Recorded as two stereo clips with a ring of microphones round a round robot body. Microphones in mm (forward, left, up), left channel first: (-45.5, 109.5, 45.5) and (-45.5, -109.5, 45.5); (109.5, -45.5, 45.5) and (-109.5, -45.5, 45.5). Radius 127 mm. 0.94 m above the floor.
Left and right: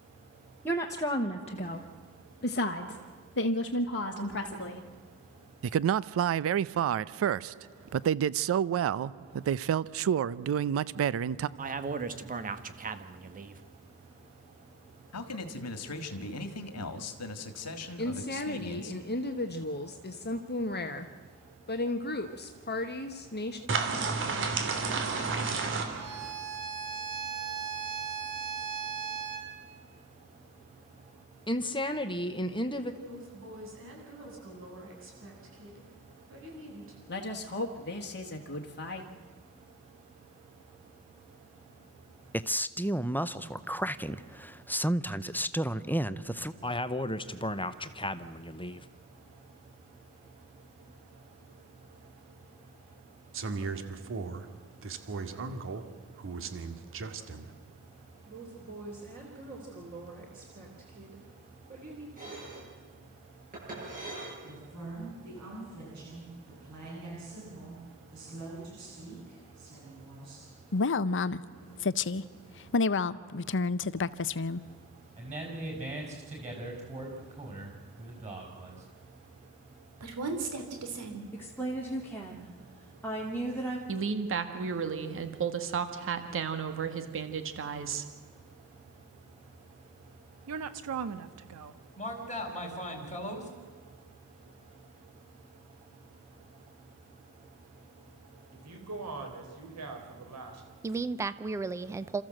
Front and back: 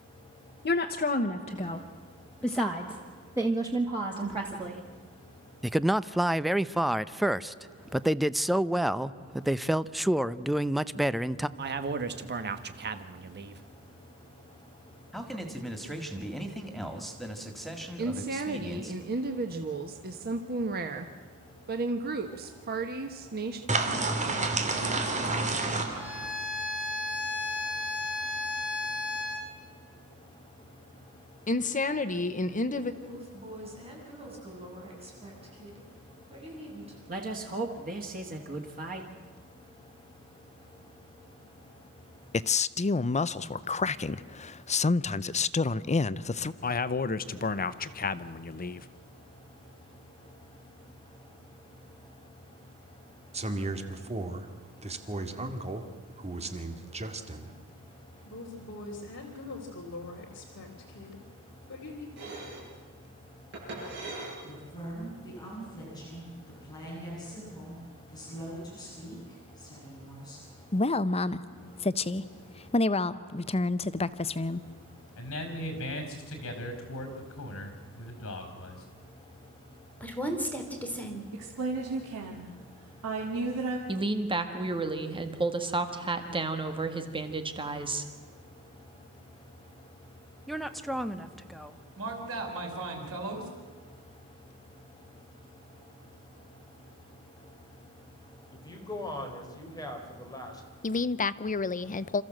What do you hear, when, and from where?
0.7 s a woman speaking: 10° left, 1.1 m; by 4.8 s 120° left, 2 m
5.6 s a man speaking: 90° right, 0.6 m
11.6 s a man speaking: 140° right, 1.5 m
15.1 s a man speaking: 90° left, 1.7 m
18.0 s a woman speaking: 130° left, 1.1 m
23.7 s frying: 120° right, 3 m
25.9 s a violin: 95° right, 4.5 m
31.5 s a woman speaking: 35° left, 0.9 m
33.0 s a woman speaking: 115° right, 8.5 m
37.1 s a man speaking: 125° left, 2.0 m
42.3 s a man speaking: 15° left, 0.5 m
46.6 s a man speaking: 30° left, 0.8 m
53.3 s a man speaking: 120° right, 2.0 m
58.2 s a woman speaking: 35° right, 3 m
62.2 s dishes clattering: 145° right, 10 m
64.4 s a woman speaking: 75° right, 9.5 m
70.7 s a woman speaking: 60° left, 0.6 m
75.2 s a man speaking: 25° right, 5 m
80.0 s a woman speaking: 85° right, 3.5 m
81.3 s a woman speaking: 170° left, 2.5 m
83.9 s a woman speaking: 115° right, 1.7 m
90.5 s a woman speaking: 90° right, 1.3 m
92.0 s a man speaking: 145° left, 4.5 m
98.5 s a woman speaking: 75° right, 4 m
100.8 s a woman speaking: 20° right, 0.6 m